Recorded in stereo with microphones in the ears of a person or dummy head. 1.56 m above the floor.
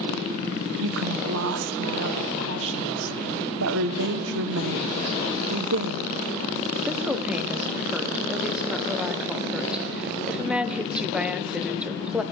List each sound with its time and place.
0.8 s a woman speaking: 70° right (ahead or behind), 0.8 m
6.9 s a woman speaking: 10° right (ahead or behind), 0.8 m